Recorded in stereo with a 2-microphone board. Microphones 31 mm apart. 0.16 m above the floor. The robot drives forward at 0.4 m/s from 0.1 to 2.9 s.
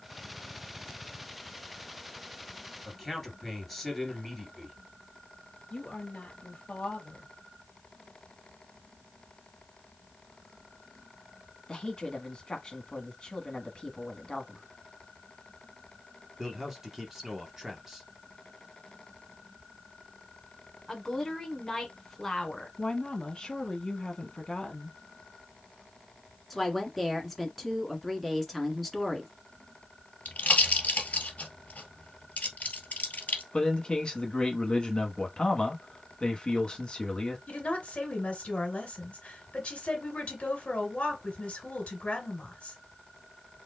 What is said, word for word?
A counterpain set in immediately. You are not your father. The hatred of instruction for the children of the people was a dogma. Build house to keep snow off tracks. A glittering night flower. Why, Mama, surely you haven't forgotten. So I went there and spent two or three days telling him stories. But in the case of the great religion of Gautama, they feel sincerely. He did not say we must do our lessons, but she said we were to go for a walk with Miss Houle to Grandmamma's.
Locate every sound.
2.9 s a man speaking: 5° left (ahead or behind), 2 m
5.7 s a woman speaking: 35° left (ahead or behind), 2 m
11.7 s a woman speaking: 25° left (ahead or behind), 1.3 m
16.4 s a man speaking: 15° right (ahead or behind), 1.4 m
20.9 s a woman speaking: 10° left (ahead or behind), 1.3 m
22.8 s a woman speaking: 25° left (ahead or behind), 1.2 m
26.5 s a woman speaking: 5° left (ahead or behind), 1.7 m
30.2 s a pop: 60° left (ahead or behind), 2.5 m
33.5 s a man speaking: 30° left (ahead or behind), 1.2 m
37.5 s a woman speaking: 45° left (ahead or behind), 2.5 m